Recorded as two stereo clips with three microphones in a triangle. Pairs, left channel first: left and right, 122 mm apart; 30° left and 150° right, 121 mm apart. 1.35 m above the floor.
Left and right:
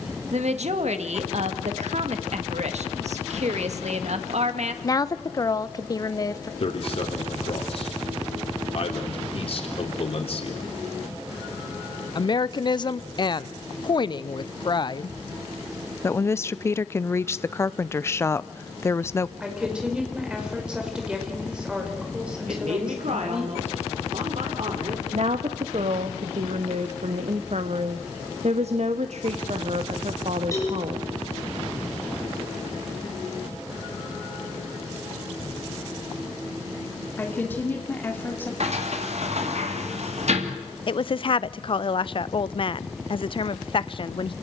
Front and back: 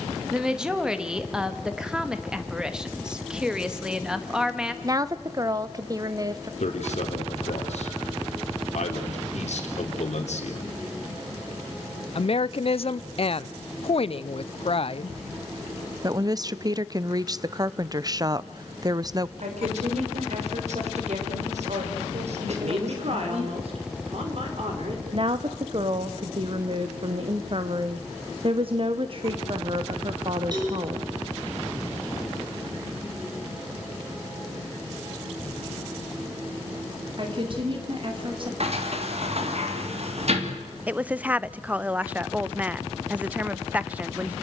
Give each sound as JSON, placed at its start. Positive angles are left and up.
{"t": 0.3, "sound": "a woman speaking", "azimuth_deg": -65, "distance_m": 1.8}
{"t": 4.8, "sound": "a woman speaking", "azimuth_deg": 150, "distance_m": 0.9}
{"t": 6.6, "sound": "a man speaking", "azimuth_deg": 50, "distance_m": 3.0}
{"t": 12.2, "sound": "a woman speaking", "azimuth_deg": 50, "distance_m": 0.6}
{"t": 16.0, "sound": "a woman speaking", "azimuth_deg": 155, "distance_m": 0.6}
{"t": 19.4, "sound": "a woman speaking", "azimuth_deg": -175, "distance_m": 5.5}
{"t": 22.5, "sound": "a woman speaking", "azimuth_deg": -115, "distance_m": 3.5}
{"t": 25.1, "sound": "a woman speaking", "azimuth_deg": -110, "distance_m": 1.2}
{"t": 30.5, "sound": "a cowbell", "azimuth_deg": 155, "distance_m": 7.0}
{"t": 37.2, "sound": "a woman speaking", "azimuth_deg": 165, "distance_m": 3.0}
{"t": 38.6, "sound": "a sliding door", "azimuth_deg": -120, "distance_m": 2.5}
{"t": 40.9, "sound": "a woman speaking", "azimuth_deg": 135, "distance_m": 0.6}